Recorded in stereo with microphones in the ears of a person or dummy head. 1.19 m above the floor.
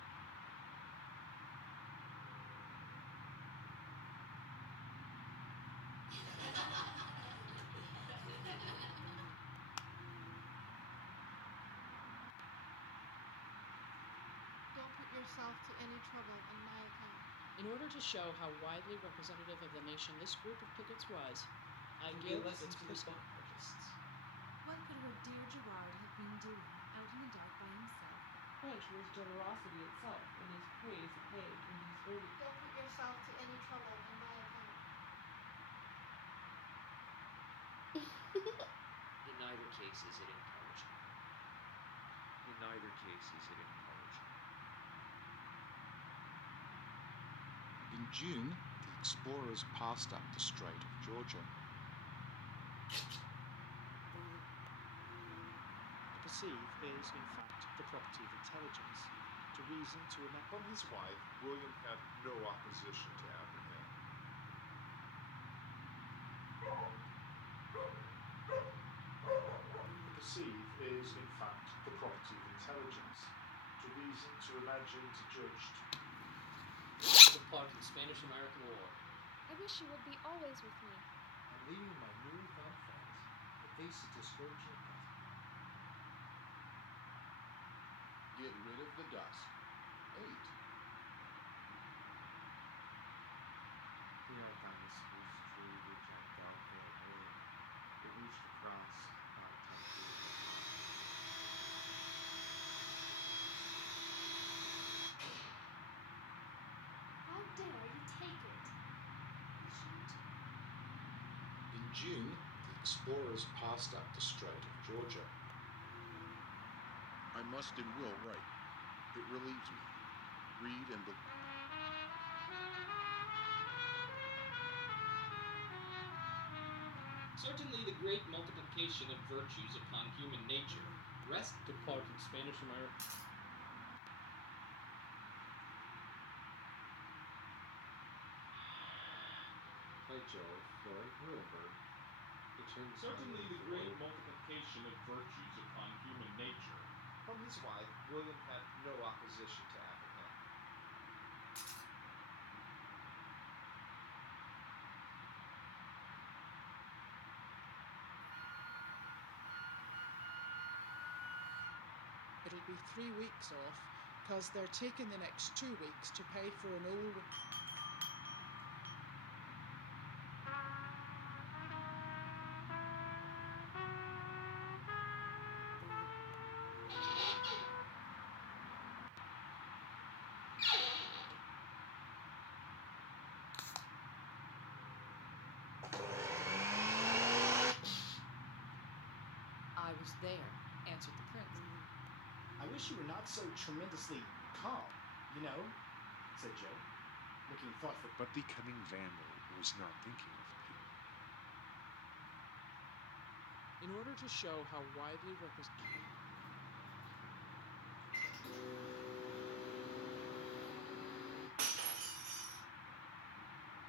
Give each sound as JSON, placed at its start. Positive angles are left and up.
{"t": 6.1, "sound": "laughter", "side_deg": -40, "distance_m": 3.0}
{"t": 9.8, "sound": "crushing", "side_deg": 80, "distance_m": 0.5}
{"t": 14.8, "sound": "a woman speaking", "side_deg": -70, "distance_m": 0.9}
{"t": 17.6, "sound": "a woman speaking", "side_deg": 35, "distance_m": 1.3}
{"t": 22.1, "sound": "a man speaking", "side_deg": 35, "distance_m": 5.0}
{"t": 24.6, "sound": "a woman speaking", "side_deg": -85, "distance_m": 0.9}
{"t": 28.6, "sound": "a woman speaking", "side_deg": 30, "distance_m": 1.8}
{"t": 32.4, "sound": "a woman speaking", "side_deg": 60, "distance_m": 3.5}
{"t": 37.9, "sound": "a giggle", "side_deg": 10, "distance_m": 0.8}
{"t": 39.2, "sound": "a man speaking", "side_deg": -40, "distance_m": 3.0}
{"t": 42.5, "sound": "a man speaking", "side_deg": 50, "distance_m": 0.8}
{"t": 47.9, "sound": "a man speaking", "side_deg": -5, "distance_m": 0.5}
{"t": 52.9, "sound": "scissors", "side_deg": 35, "distance_m": 5.0}
{"t": 56.1, "sound": "a man speaking", "side_deg": -35, "distance_m": 0.6}
{"t": 60.5, "sound": "a man speaking", "side_deg": 15, "distance_m": 1.6}
{"t": 66.6, "sound": "a dog barking", "side_deg": 35, "distance_m": 4.5}
{"t": 70.1, "sound": "a man speaking", "side_deg": 30, "distance_m": 5.0}
{"t": 75.9, "sound": "a zipper", "side_deg": 35, "distance_m": 0.8}
{"t": 77.3, "sound": "a man speaking", "side_deg": -25, "distance_m": 3.0}
{"t": 79.5, "sound": "a woman speaking", "side_deg": 0, "distance_m": 0.7}
{"t": 81.5, "sound": "a man speaking", "side_deg": 50, "distance_m": 1.8}
{"t": 88.3, "sound": "a man speaking", "side_deg": 25, "distance_m": 1.5}
{"t": 94.3, "sound": "a man speaking", "side_deg": -75, "distance_m": 1.0}
{"t": 99.7, "sound": "a blender", "side_deg": -15, "distance_m": 4.0}
{"t": 105.2, "sound": "an explosion", "side_deg": 40, "distance_m": 4.5}
{"t": 107.2, "sound": "a woman speaking", "side_deg": 80, "distance_m": 2.5}
{"t": 111.7, "sound": "a man speaking", "side_deg": -30, "distance_m": 3.5}
{"t": 117.3, "sound": "a man speaking", "side_deg": 0, "distance_m": 0.7}
{"t": 121.2, "sound": "a trumpet", "side_deg": 55, "distance_m": 2.5}
{"t": 127.4, "sound": "a man speaking", "side_deg": -30, "distance_m": 4.5}
{"t": 131.7, "sound": "a man speaking", "side_deg": 35, "distance_m": 1.2}
{"t": 133.0, "sound": "a camera shutter", "side_deg": -15, "distance_m": 1.8}
{"t": 138.5, "sound": "a squeak", "side_deg": -35, "distance_m": 2.0}
{"t": 140.1, "sound": "a man speaking", "side_deg": -30, "distance_m": 1.5}
{"t": 142.9, "sound": "a man speaking", "side_deg": -35, "distance_m": 2.0}
{"t": 147.3, "sound": "a man speaking", "side_deg": -25, "distance_m": 1.6}
{"t": 151.6, "sound": "a camera shutter", "side_deg": 5, "distance_m": 4.5}
{"t": 158.2, "sound": "a flute", "side_deg": -45, "distance_m": 1.8}
{"t": 162.4, "sound": "a woman speaking", "side_deg": -55, "distance_m": 0.7}
{"t": 167.3, "sound": "a doorbell", "side_deg": -10, "distance_m": 0.6}
{"t": 170.4, "sound": "a trumpet", "side_deg": 65, "distance_m": 1.2}
{"t": 176.9, "sound": "a squeak", "side_deg": 20, "distance_m": 5.0}
{"t": 183.5, "sound": "a pop", "side_deg": 10, "distance_m": 0.5}
{"t": 185.8, "sound": "a blender", "side_deg": -15, "distance_m": 0.7}
{"t": 187.8, "sound": "a snare drum", "side_deg": 25, "distance_m": 1.8}
{"t": 189.8, "sound": "a woman speaking", "side_deg": 85, "distance_m": 1.1}
{"t": 192.6, "sound": "a man speaking", "side_deg": -5, "distance_m": 2.5}
{"t": 198.2, "sound": "a man speaking", "side_deg": 40, "distance_m": 0.6}
{"t": 203.8, "sound": "a woman speaking", "side_deg": 25, "distance_m": 0.6}
{"t": 205.8, "sound": "a microwave", "side_deg": 35, "distance_m": 2.0}
{"t": 211.6, "sound": "breaking glass", "side_deg": -45, "distance_m": 0.9}